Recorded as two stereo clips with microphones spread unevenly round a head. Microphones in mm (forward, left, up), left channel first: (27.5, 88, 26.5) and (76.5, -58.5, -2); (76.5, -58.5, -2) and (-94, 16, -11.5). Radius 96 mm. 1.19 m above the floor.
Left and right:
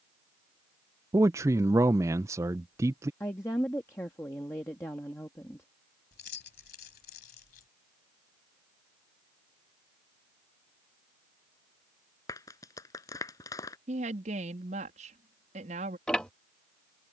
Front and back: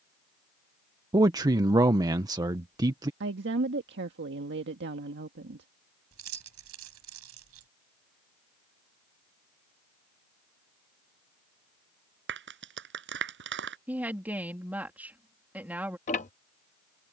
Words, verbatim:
Poetry and romance are deeply... I examined it carefully and laid it down unopened. He had gained much. It now...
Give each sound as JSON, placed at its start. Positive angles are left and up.
{"t": 1.1, "sound": "a man speaking", "azimuth_deg": -135}
{"t": 3.2, "sound": "a woman speaking", "azimuth_deg": -175}
{"t": 6.1, "sound": "keys jangling", "azimuth_deg": 155}
{"t": 12.3, "sound": "a clap", "azimuth_deg": -175}
{"t": 13.9, "sound": "a woman speaking", "azimuth_deg": -120}
{"t": 16.1, "sound": "ticking", "azimuth_deg": 30}